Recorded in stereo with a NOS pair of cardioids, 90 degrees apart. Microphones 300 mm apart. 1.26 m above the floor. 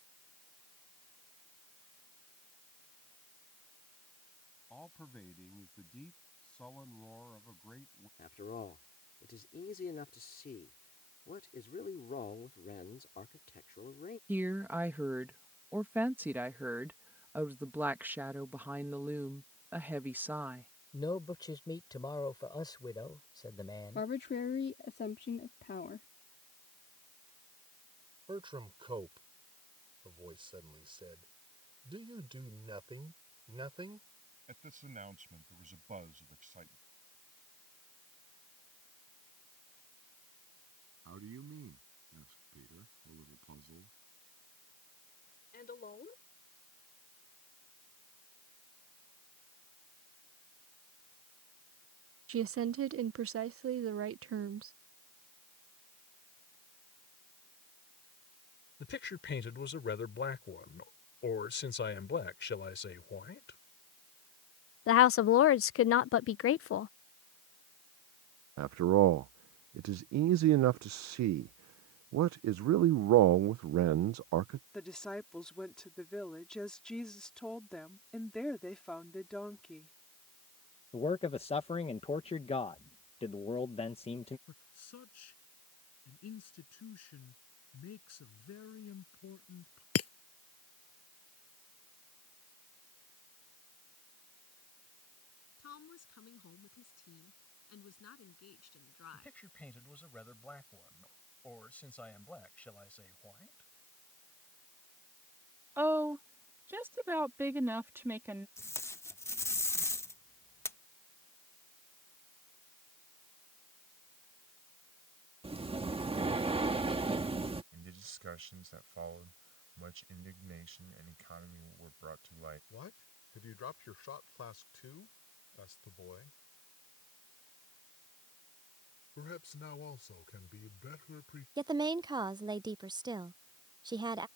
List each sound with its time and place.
4.7 s a man speaking: 5° left
8.2 s a man speaking: 30° left
14.3 s a woman speaking: 5° right
20.9 s a man speaking: 15° left
23.9 s a woman speaking: 35° left
28.3 s a man speaking: 15° right
34.5 s a man speaking: 25° right
41.0 s a man speaking: 50° right
45.5 s a woman speaking: 30° left
52.3 s a woman speaking: 50° right
58.8 s a man speaking: 40° left
64.9 s a woman speaking: 50° left
68.6 s a man speaking: 65° right
74.7 s a woman speaking: 5° left
80.9 s a man speaking: 20° left
84.5 s a man speaking: 60° left
90.0 s breaking glass: 55° left
95.6 s a woman speaking: 55° left
99.1 s a man speaking: 5° left
105.8 s a woman speaking: 5° right
108.6 s tape being pulled: 10° left
115.4 s breathing: 20° right
117.7 s a man speaking: 45° right
122.7 s a man speaking: 55° left
129.2 s a man speaking: 40° left
131.6 s a woman speaking: 15° right